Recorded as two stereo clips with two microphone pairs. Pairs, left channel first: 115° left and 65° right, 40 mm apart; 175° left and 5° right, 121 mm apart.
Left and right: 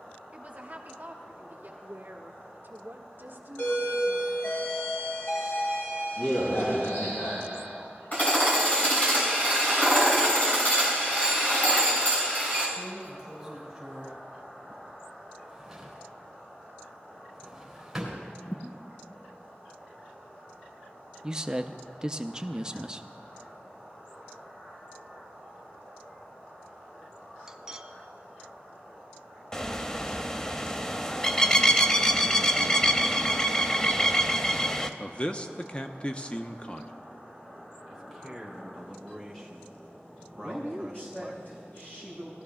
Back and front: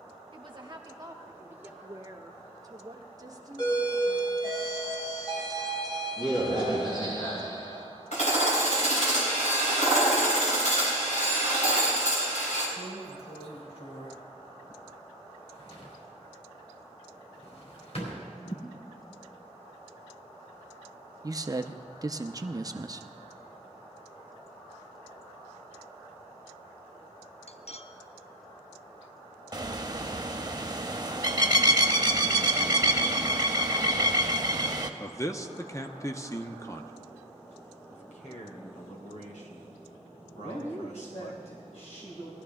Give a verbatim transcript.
It was a happy thought for him to get where, to what distance. Yeah, right. You said disingenuousness. Of this the captive seemed conscious. Of care and deliberation. Right. When you expect she will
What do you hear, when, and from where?
0.3 s a woman speaking: 25° right, 1.4 m; by 1.7 s 75° right, 1.7 m
1.8 s a woman speaking: 60° right, 1.1 m
3.6 s a doorbell: 120° left, 4.5 m
8.1 s hammering: 160° left, 3 m
12.8 s a drawer: 150° right, 3.5 m
18.4 s a thud: 140° left, 2 m
21.2 s a man speaking: 10° right, 0.5 m
27.5 s cutlery clinking: 145° right, 0.5 m
29.5 s a bird: 45° left, 0.6 m
35.0 s a man speaking: 135° left, 0.6 m
37.9 s a man speaking: 170° right, 2 m
40.4 s a man speaking: 155° left, 3 m